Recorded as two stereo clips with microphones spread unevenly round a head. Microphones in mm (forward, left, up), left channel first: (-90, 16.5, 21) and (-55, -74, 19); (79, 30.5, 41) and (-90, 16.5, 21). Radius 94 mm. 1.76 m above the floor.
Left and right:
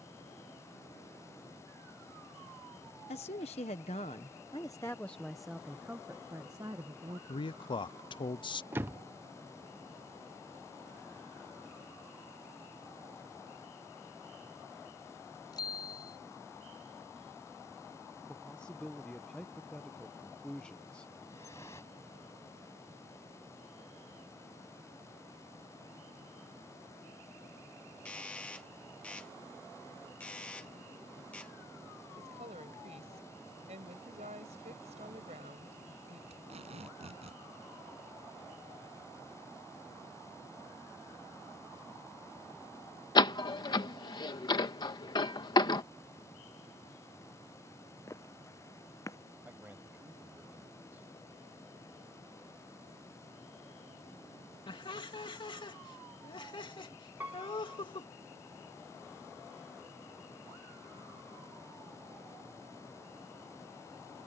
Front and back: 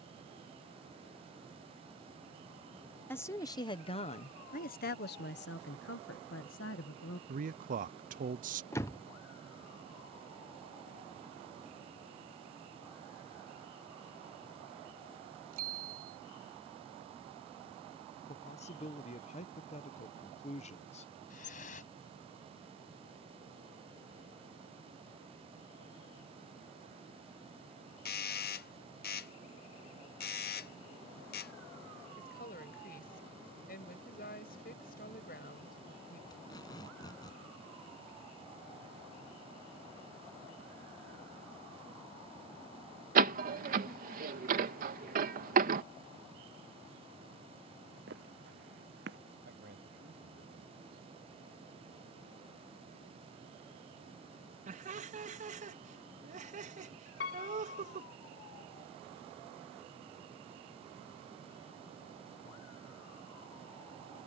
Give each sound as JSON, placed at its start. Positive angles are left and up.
{"t": 3.1, "sound": "a woman speaking", "azimuth_deg": 80}
{"t": 7.3, "sound": "a man speaking", "azimuth_deg": 145}
{"t": 8.7, "sound": "a door slam", "azimuth_deg": -25}
{"t": 15.5, "sound": "a bicycle bell", "azimuth_deg": 150}
{"t": 18.3, "sound": "a man speaking", "azimuth_deg": 30}
{"t": 21.3, "sound": "dripping", "azimuth_deg": 40}
{"t": 28.1, "sound": "a doorbell", "azimuth_deg": 30}
{"t": 32.2, "sound": "a woman speaking", "azimuth_deg": -40}
{"t": 36.3, "sound": "tape being pulled", "azimuth_deg": -65}
{"t": 43.1, "sound": "a door slam", "azimuth_deg": 145}
{"t": 48.1, "sound": "footsteps", "azimuth_deg": 170}
{"t": 49.5, "sound": "a man speaking", "azimuth_deg": -140}
{"t": 54.7, "sound": "laughter", "azimuth_deg": 140}
{"t": 57.2, "sound": "a piano", "azimuth_deg": 10}